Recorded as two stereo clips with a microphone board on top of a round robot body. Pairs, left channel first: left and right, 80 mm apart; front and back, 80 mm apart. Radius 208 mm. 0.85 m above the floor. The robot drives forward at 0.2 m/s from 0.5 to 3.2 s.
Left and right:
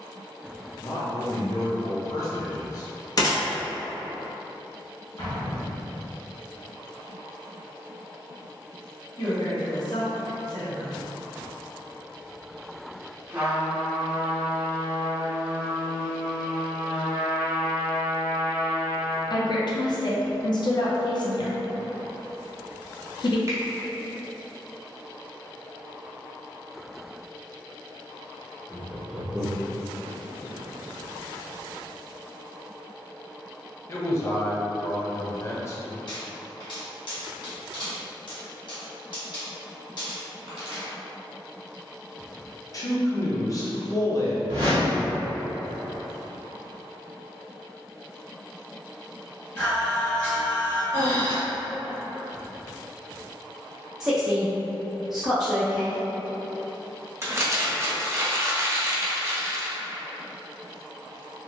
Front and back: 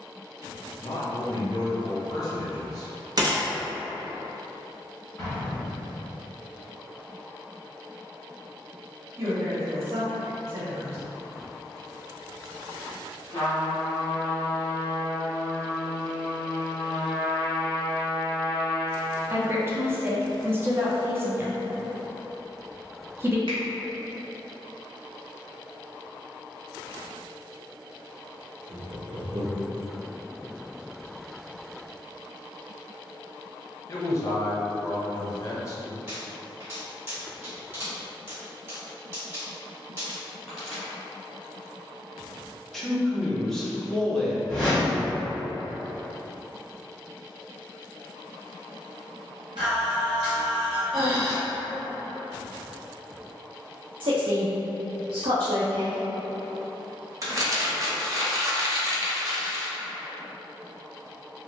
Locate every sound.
0.8 s a man speaking: 35° left, 1.5 m; by 2.9 s 50° left, 1.2 m
3.2 s a gunshot: 135° left, 0.8 m
5.2 s an explosion: 60° left, 1.4 m
9.2 s a woman speaking: 120° left, 1.7 m
13.3 s a trumpet: 15° right, 0.5 m
19.3 s a woman speaking: 120° left, 0.7 m
23.5 s a finger snap: 145° right, 0.6 m
28.7 s laughter: 165° right, 0.9 m
33.9 s a man speaking: 45° left, 1.0 m
36.1 s a pop: 115° left, 2.0 m
40.5 s a pop: 90° right, 0.8 m
42.7 s a man speaking: 85° left, 1.0 m
44.5 s a whoosh: 90° left, 1.8 m
49.6 s singing: 160° left, 1.1 m
50.9 s breathing: 95° left, 1.4 m
54.0 s a woman speaking: 175° right, 0.7 m
57.2 s crumpling: 140° right, 1.1 m